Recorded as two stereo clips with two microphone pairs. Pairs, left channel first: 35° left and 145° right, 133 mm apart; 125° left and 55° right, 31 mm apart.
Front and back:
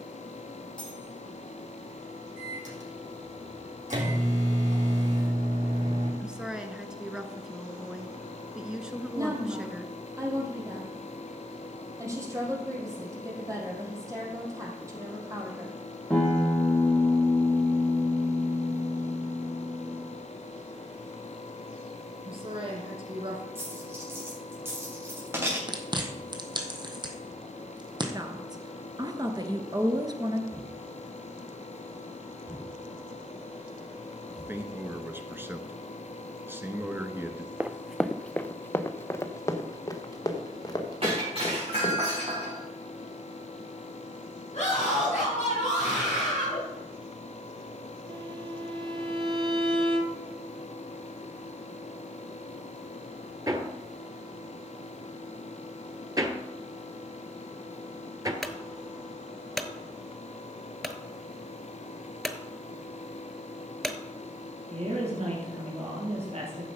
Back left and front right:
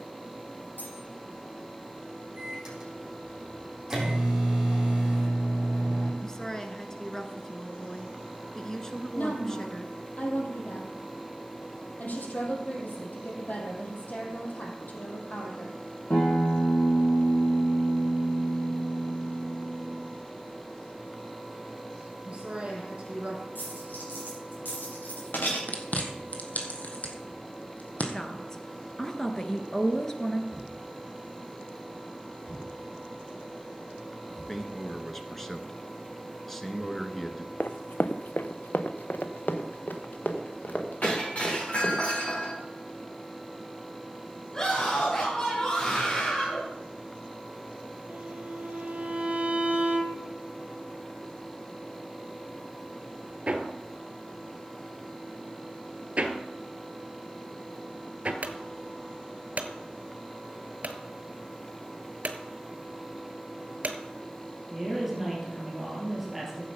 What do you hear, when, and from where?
0.8 s cutlery clinking: 115° left, 3 m
2.4 s a microwave: 130° right, 4 m
6.2 s a woman speaking: 145° left, 1.1 m
9.2 s a woman speaking: 150° left, 3.5 m
16.1 s a guitar: 115° left, 3.5 m
22.2 s a woman speaking: 105° right, 3.5 m
23.6 s a dropped coin: 140° left, 5 m
25.7 s chewing: 160° left, 1.6 m
28.1 s a woman speaking: 175° right, 1.4 m
30.5 s a thud: 90° left, 5 m
34.3 s a man speaking: 175° right, 1.1 m
37.6 s running footsteps: 140° left, 0.5 m; by 42.0 s 90° left, 2.5 m
41.0 s breaking glass: 170° left, 5.5 m
44.5 s a scream: 60° left, 4.5 m
48.1 s a violin: 95° right, 1.0 m
53.5 s hammering: 95° right, 1.2 m
58.4 s a clunk: 55° right, 1.0 m
64.7 s a woman speaking: 140° right, 2.5 m